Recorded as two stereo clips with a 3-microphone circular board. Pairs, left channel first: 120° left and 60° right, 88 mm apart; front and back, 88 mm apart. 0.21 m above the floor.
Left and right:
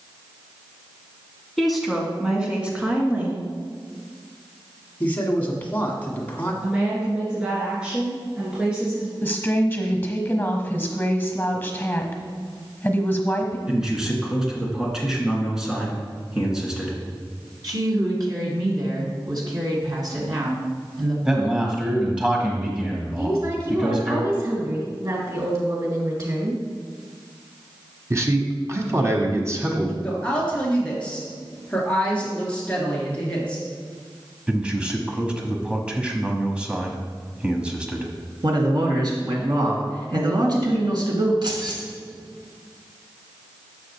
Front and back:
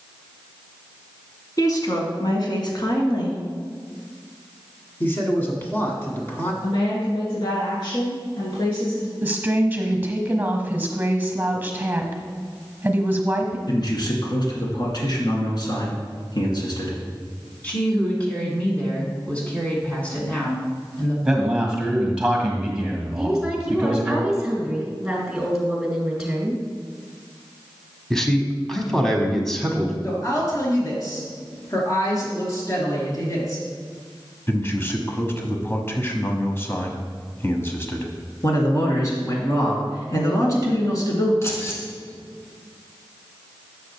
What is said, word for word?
He stroked my face kindly. He said it was a plot to deprive a man commits a bad action and places it. The stranger had taken off his gray slouched hat, and he was wiping. Didn't you sit close to the partition on your side? He insisted. She who had carried me there was carried past it now. And the then laughter and talking began and all. Seems like you because are always hungry, laughed the older woman in return. You see, I thought I would get settled. So I'll tell you this. Her eyes looked steadily into his. Didn't you sit close to the partition on your side? He insisted. One of the motors went wrong, and the longitudinal stability...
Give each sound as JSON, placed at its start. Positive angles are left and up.
{"t": 1.6, "sound": "a woman speaking", "azimuth_deg": 30, "distance_m": 1.7}
{"t": 5.0, "sound": "a man speaking", "azimuth_deg": 55, "distance_m": 1.6}
{"t": 6.6, "sound": "a woman speaking", "azimuth_deg": 15, "distance_m": 3.0}
{"t": 9.2, "sound": "a woman speaking", "azimuth_deg": 150, "distance_m": 1.1}
{"t": 13.7, "sound": "a man speaking", "azimuth_deg": 20, "distance_m": 2.5}
{"t": 17.6, "sound": "a woman speaking", "azimuth_deg": -70, "distance_m": 2.5}
{"t": 21.2, "sound": "a man speaking", "azimuth_deg": -120, "distance_m": 1.7}
{"t": 23.2, "sound": "a woman speaking", "azimuth_deg": -100, "distance_m": 3.0}
{"t": 28.1, "sound": "a man speaking", "azimuth_deg": -80, "distance_m": 1.3}
{"t": 30.0, "sound": "a woman speaking", "azimuth_deg": 45, "distance_m": 3.0}
{"t": 34.5, "sound": "a man speaking", "azimuth_deg": 0, "distance_m": 1.1}
{"t": 38.4, "sound": "a man speaking", "azimuth_deg": -40, "distance_m": 2.5}
{"t": 41.4, "sound": "keys jangling", "azimuth_deg": -55, "distance_m": 1.5}